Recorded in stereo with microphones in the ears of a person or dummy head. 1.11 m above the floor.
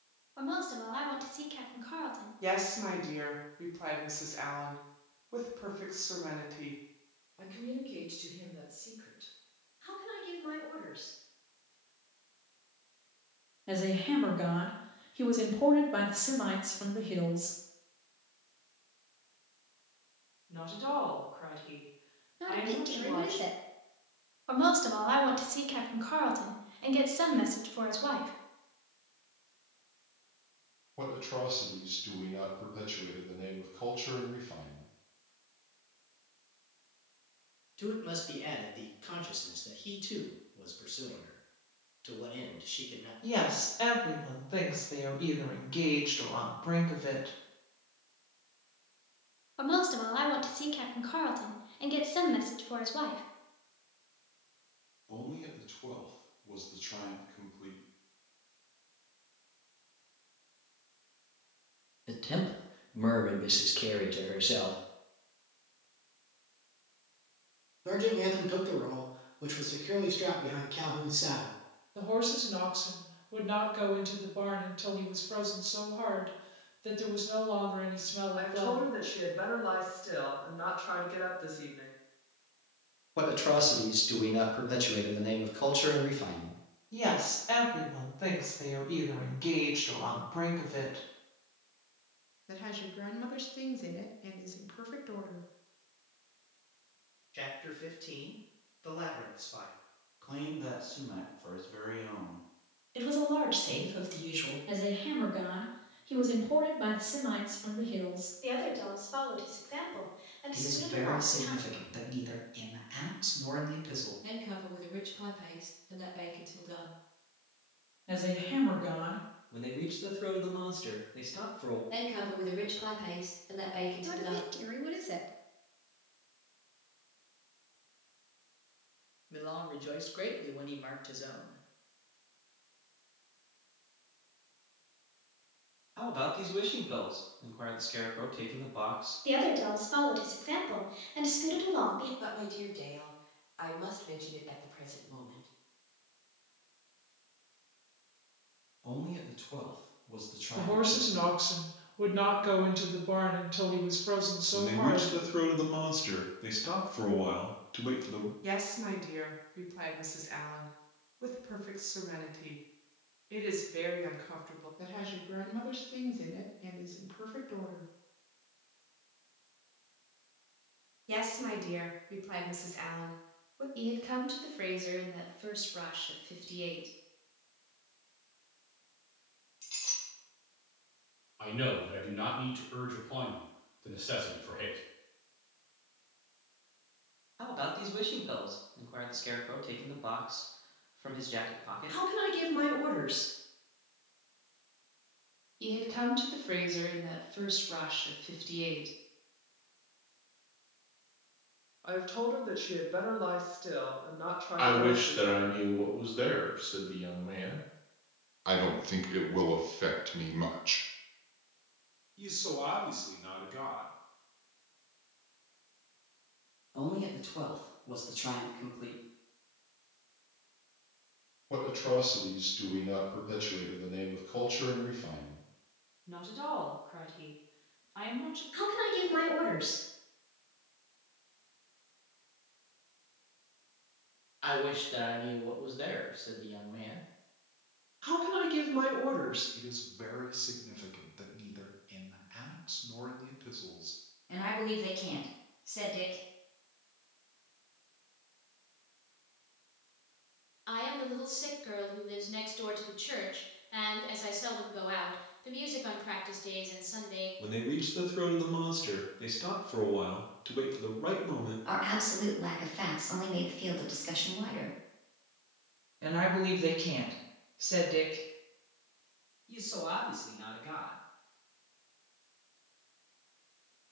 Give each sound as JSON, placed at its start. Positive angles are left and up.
{"t": 0.4, "sound": "a woman speaking", "side_deg": -15, "distance_m": 0.8}
{"t": 2.4, "sound": "a woman speaking", "side_deg": -20, "distance_m": 0.7}
{"t": 7.4, "sound": "a woman speaking", "side_deg": -5, "distance_m": 0.7}
{"t": 9.8, "sound": "a woman speaking", "side_deg": 20, "distance_m": 1.5}
{"t": 13.7, "sound": "a woman speaking", "side_deg": -5, "distance_m": 0.6}
{"t": 20.5, "sound": "a woman speaking", "side_deg": 80, "distance_m": 1.1}
{"t": 22.4, "sound": "a woman speaking", "side_deg": -30, "distance_m": 0.6}
{"t": 24.5, "sound": "a woman speaking", "side_deg": -70, "distance_m": 0.6}
{"t": 31.0, "sound": "a man speaking", "side_deg": 0, "distance_m": 0.9}
{"t": 37.8, "sound": "a man speaking", "side_deg": 35, "distance_m": 0.8}
{"t": 43.2, "sound": "a woman speaking", "side_deg": 25, "distance_m": 0.7}
{"t": 49.6, "sound": "a woman speaking", "side_deg": 30, "distance_m": 0.5}
{"t": 55.1, "sound": "a man speaking", "side_deg": 65, "distance_m": 1.0}
{"t": 62.1, "sound": "a man speaking", "side_deg": 5, "distance_m": 0.7}
{"t": 67.8, "sound": "a man speaking", "side_deg": -10, "distance_m": 0.7}
{"t": 72.0, "sound": "a woman speaking", "side_deg": -30, "distance_m": 0.7}
{"t": 78.3, "sound": "a woman speaking", "side_deg": 55, "distance_m": 1.3}
{"t": 83.2, "sound": "a man speaking", "side_deg": 55, "distance_m": 0.8}
{"t": 86.9, "sound": "a woman speaking", "side_deg": 15, "distance_m": 0.8}
{"t": 92.5, "sound": "a woman speaking", "side_deg": 50, "distance_m": 0.6}
{"t": 97.3, "sound": "a man speaking", "side_deg": 40, "distance_m": 0.9}
{"t": 100.2, "sound": "a man speaking", "side_deg": 5, "distance_m": 1.7}
{"t": 103.0, "sound": "a woman speaking", "side_deg": -40, "distance_m": 1.0}
{"t": 104.7, "sound": "a woman speaking", "side_deg": -30, "distance_m": 1.2}
{"t": 108.4, "sound": "a woman speaking", "side_deg": 10, "distance_m": 1.6}
{"t": 110.5, "sound": "a man speaking", "side_deg": -50, "distance_m": 1.1}
{"t": 114.2, "sound": "a woman speaking", "side_deg": -50, "distance_m": 1.5}
{"t": 118.1, "sound": "a woman speaking", "side_deg": 5, "distance_m": 1.5}
{"t": 119.5, "sound": "a man speaking", "side_deg": 60, "distance_m": 0.7}
{"t": 121.9, "sound": "a woman speaking", "side_deg": 5, "distance_m": 1.3}
{"t": 124.0, "sound": "a woman speaking", "side_deg": -35, "distance_m": 0.5}
{"t": 129.3, "sound": "a man speaking", "side_deg": 65, "distance_m": 0.7}
{"t": 136.0, "sound": "a man speaking", "side_deg": -5, "distance_m": 1.5}
{"t": 139.2, "sound": "a woman speaking", "side_deg": -40, "distance_m": 1.0}
{"t": 142.2, "sound": "a woman speaking", "side_deg": 70, "distance_m": 1.2}
{"t": 148.8, "sound": "a man speaking", "side_deg": 10, "distance_m": 1.7}
{"t": 150.6, "sound": "a woman speaking", "side_deg": -50, "distance_m": 0.5}
{"t": 154.5, "sound": "a man speaking", "side_deg": 20, "distance_m": 0.6}
{"t": 158.4, "sound": "a woman speaking", "side_deg": -50, "distance_m": 0.9}
{"t": 164.8, "sound": "a woman speaking", "side_deg": 30, "distance_m": 1.2}
{"t": 171.1, "sound": "a woman speaking", "side_deg": -70, "distance_m": 0.6}
{"t": 173.8, "sound": "a woman speaking", "side_deg": -45, "distance_m": 0.6}
{"t": 179.6, "sound": "a clink", "side_deg": 35, "distance_m": 0.8}
{"t": 181.4, "sound": "a man speaking", "side_deg": 10, "distance_m": 1.4}
{"t": 187.4, "sound": "a man speaking", "side_deg": -20, "distance_m": 0.7}
{"t": 191.9, "sound": "a woman speaking", "side_deg": 35, "distance_m": 0.9}
{"t": 195.6, "sound": "a woman speaking", "side_deg": -25, "distance_m": 0.9}
{"t": 201.8, "sound": "a woman speaking", "side_deg": -20, "distance_m": 0.6}
{"t": 204.6, "sound": "a man speaking", "side_deg": 0, "distance_m": 1.2}
{"t": 208.4, "sound": "a man speaking", "side_deg": -75, "distance_m": 0.6}
{"t": 212.2, "sound": "a man speaking", "side_deg": -25, "distance_m": 0.8}
{"t": 216.7, "sound": "a man speaking", "side_deg": 65, "distance_m": 1.0}
{"t": 221.5, "sound": "a man speaking", "side_deg": 35, "distance_m": 0.9}
{"t": 226.1, "sound": "a woman speaking", "side_deg": -15, "distance_m": 1.0}
{"t": 228.5, "sound": "a woman speaking", "side_deg": 65, "distance_m": 1.2}
{"t": 234.4, "sound": "a man speaking", "side_deg": 35, "distance_m": 1.0}
{"t": 238.0, "sound": "a woman speaking", "side_deg": -30, "distance_m": 0.7}
{"t": 239.6, "sound": "a man speaking", "side_deg": -5, "distance_m": 0.7}
{"t": 244.3, "sound": "a woman speaking", "side_deg": 75, "distance_m": 1.4}
{"t": 250.7, "sound": "a woman speaking", "side_deg": 50, "distance_m": 0.9}
{"t": 257.4, "sound": "a man speaking", "side_deg": 25, "distance_m": 0.9}
{"t": 261.6, "sound": "a woman speaking", "side_deg": -5, "distance_m": 1.4}
{"t": 266.0, "sound": "a woman speaking", "side_deg": -65, "distance_m": 0.6}
{"t": 269.5, "sound": "a man speaking", "side_deg": 15, "distance_m": 1.7}